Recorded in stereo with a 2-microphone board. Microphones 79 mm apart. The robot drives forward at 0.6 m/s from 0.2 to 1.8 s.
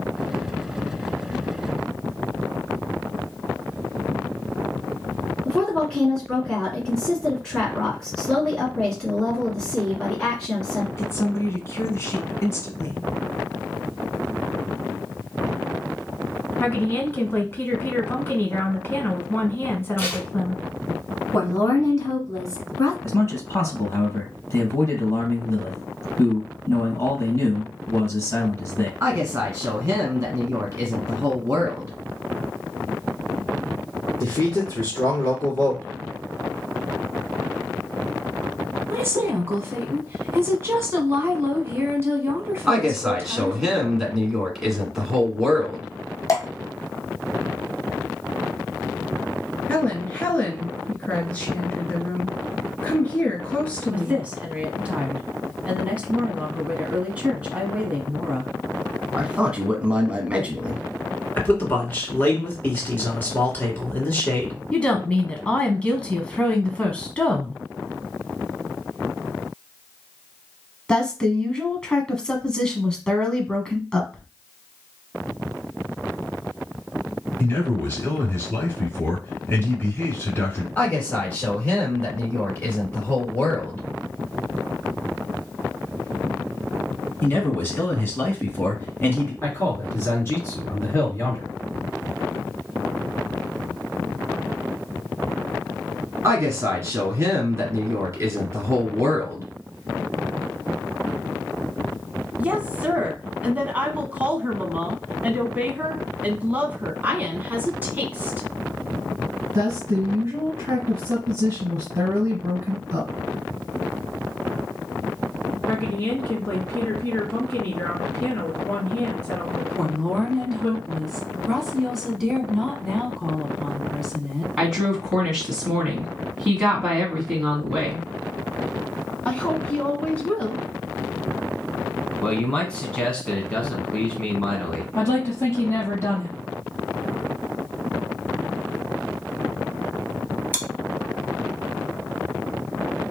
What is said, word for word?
Before the volcanoes broke out, it consisted of trap rocks, slowly upraised to the level of the sea by the action of some... Get somebody to cure the sheep instantly. Huggity Ann can play Peter Peter Pumpkin Eater on the piano with one hand, said Uncle Clem. Forlorn and hopeless, brought... As much as possible, however, they avoided alarming Lilith, who, knowing all they knew, was as silent as they. I guess I'd show him that New York isn't the whole world. Defeated through strong local vote. I say, Uncle Phaeton, is it just a lie low here until yonder... I guess I'd show him that New York isn't the whole world. Helen, Helen, he cried as she entered the room. Come here, close to me. With this, Henriette retired, and the next morning on her way to early church, I waylaid Nora. I thought you wouldn't mind my mentioning. I put the bunch, laden with beasties, on a small table in the shade. You don't mean that I am guilty of throwing the first stone? Thus, the usual track of supposition was thoroughly broken up. He never was ill in his life before, and he behaves to Doctor... I guess I'd show him that New York isn't the whole world. He never was ill in his life before, and he... I called it the Zanjitsu on the hill yonder. I guess I'd show him that New York isn't the whole world. Yes, sir. And then I will call her Mama, and obey her, and love her. Ian has a taste. Thus, the usual track of supposition was thoroughly broken up. Huggity Ann can play Peter Peter Pumpkin Eater on the piano with one hand, said Uncle. Forlorn and hopeless, Graciosa dared not now call upon Percinet. I drove Cornish this morning. He got by everything on the way. I hope he always will. Well, you might suggest that it doesn't please me mightily. I'd like to think he never done it.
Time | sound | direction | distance
5.5 | a woman speaking | 5° left (ahead or behind) | 2.5 m
11.0 | a woman speaking | 35° left (ahead or behind) | 1.2 m
16.6 | a woman speaking | 30° left (ahead or behind) | 1.3 m
20.0 | tape being pulled | 25° left (ahead or behind) | 2 m
21.3 | a woman speaking | 45° left (ahead or behind) | 1.4 m
23.0 | a man speaking | 35° left (ahead or behind) | 3 m
29.0 | a woman speaking | 30° right (ahead or behind) | 1.7 m
34.2 | a man speaking | 35° left (ahead or behind) | 2 m
38.9 | a woman speaking | 30° right (ahead or behind) | 1.4 m
42.7 | a woman speaking | 5° right (ahead or behind) | 1.9 m
46.3 | dripping | 40° left (ahead or behind) | 1.2 m
49.7 | a woman speaking | 20° left (ahead or behind) | 2 m
53.9 | a woman speaking | 15° right (ahead or behind) | 1.2 m
59.1 | a man speaking | 15° right (ahead or behind) | 1.0 m
61.4 | a man speaking | 25° left (ahead or behind) | 2 m
64.7 | a woman speaking | 15° left (ahead or behind) | 1.0 m
70.9 | a woman speaking | 10° left (ahead or behind) | 1.0 m
77.4 | a man speaking | 25° left (ahead or behind) | 3 m
80.8 | a woman speaking | 20° left (ahead or behind) | 3 m
87.2 | a man speaking | 25° left (ahead or behind) | 1.9 m
89.4 | a man speaking | 30° left (ahead or behind) | 3 m
96.2 | a woman speaking | 40° right (ahead or behind) | 1.8 m
102.4 | a woman speaking | 20° right (ahead or behind) | 1.1 m
107.0 | a woman speaking | 25° right (ahead or behind) | 1.6 m
109.5 | a woman speaking | 40° right (ahead or behind) | 1.6 m
115.7 | a woman speaking | 25° left (ahead or behind) | 2.5 m
119.8 | a woman speaking | 5° right (ahead or behind) | 1.8 m
124.6 | a woman speaking | 10° right (ahead or behind) | 1.7 m
129.2 | a woman speaking | 15° left (ahead or behind) | 1.2 m
132.2 | a man speaking | 15° left (ahead or behind) | 1.1 m
134.9 | a woman speaking | 35° left (ahead or behind) | 2.5 m
140.5 | chewing | 25° right (ahead or behind) | 1.7 m